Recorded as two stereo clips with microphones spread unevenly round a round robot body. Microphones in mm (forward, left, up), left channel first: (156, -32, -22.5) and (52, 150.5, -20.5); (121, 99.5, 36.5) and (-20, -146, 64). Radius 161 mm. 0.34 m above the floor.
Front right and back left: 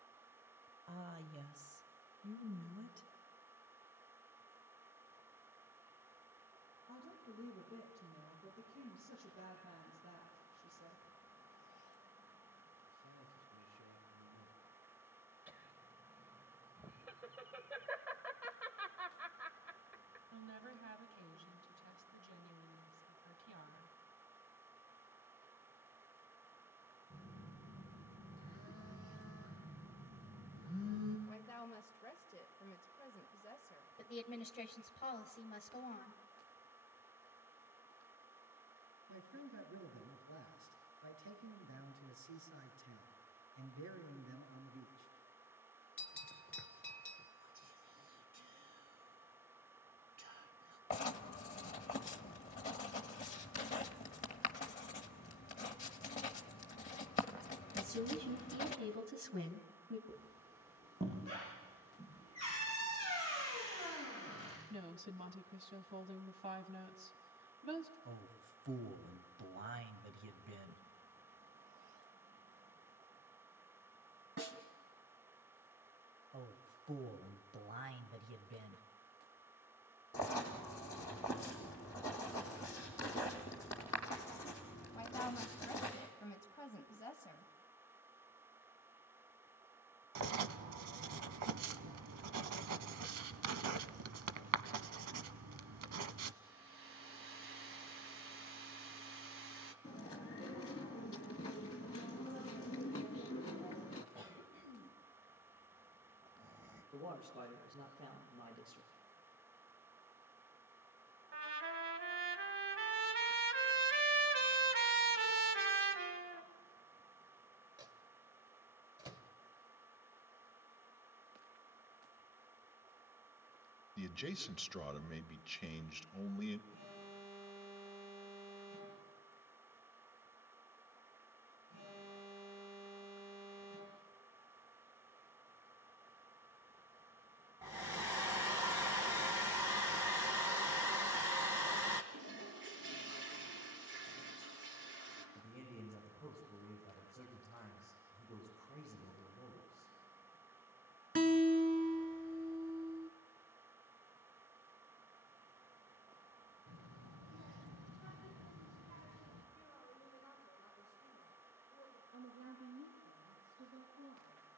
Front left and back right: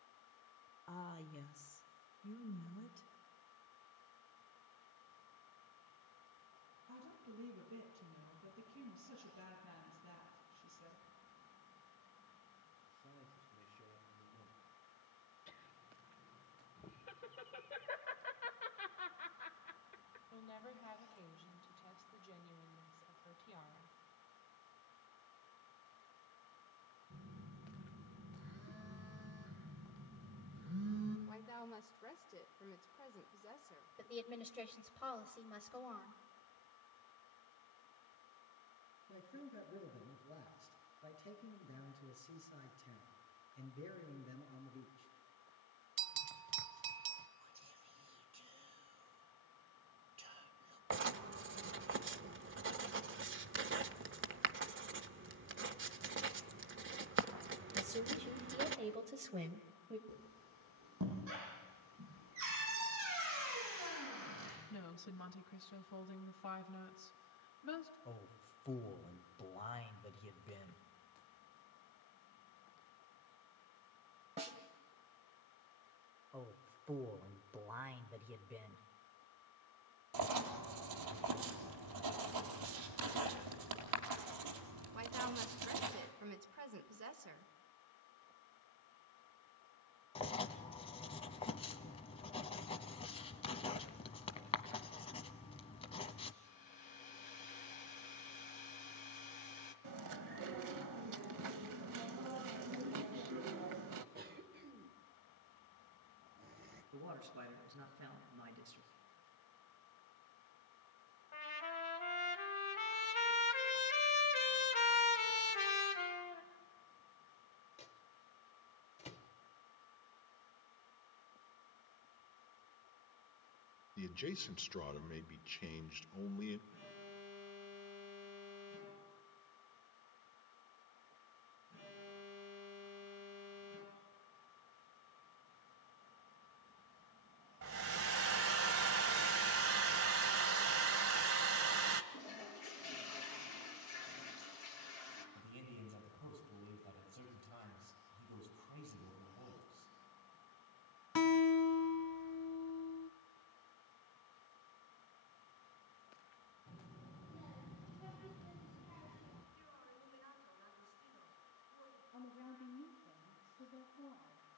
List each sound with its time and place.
0.9 s a woman speaking: 115° left, 1.1 m; by 3.1 s 70° left, 2.5 m
6.9 s a woman speaking: 170° right, 9 m
12.9 s a man speaking: 140° left, 7 m
15.5 s laughter: 45° left, 1.5 m
20.3 s a woman speaking: 125° left, 2.5 m
27.1 s a phone buzzing: 175° right, 4.5 m
31.3 s a woman speaking: 5° left, 1.1 m
34.0 s a woman speaking: 20° right, 1.8 m
39.1 s a man speaking: 125° left, 6 m
46.0 s a bell: 145° right, 0.6 m
47.4 s whispering: 170° left, 1.3 m
50.9 s writing: 100° right, 1.0 m
57.8 s a woman speaking: 170° left, 2.5 m
60.1 s a squeak: 170° right, 9.5 m
64.7 s a woman speaking: 65° left, 2 m
68.0 s a man speaking: 120° left, 1.8 m
74.4 s a snare drum: 170° left, 2 m
76.3 s a man speaking: 155° left, 1.4 m
80.1 s writing: 140° right, 3.5 m
84.9 s a woman speaking: 130° right, 1.5 m
90.2 s writing: 135° left, 0.8 m
96.4 s a hair dryer: 120° left, 1.9 m
99.8 s chewing: 130° right, 1.3 m
104.2 s a cough: 165° right, 1.9 m
106.9 s a man speaking: 165° right, 5 m
111.3 s a trumpet: 120° left, 2.5 m
117.8 s a microwave: 75° left, 1.2 m
124.0 s a man speaking: 30° left, 1.4 m
126.7 s an alarm: 155° left, 9 m
137.6 s a hair dryer: 160° right, 1.7 m
142.1 s a toilet flushing: 105° left, 6 m
145.3 s a man speaking: 145° right, 9 m
151.2 s a guitar: 70° left, 2 m
156.7 s a child speaking: 125° left, 8 m
159.5 s a woman speaking: 140° right, 5.5 m
162.1 s a woman speaking: 115° left, 8 m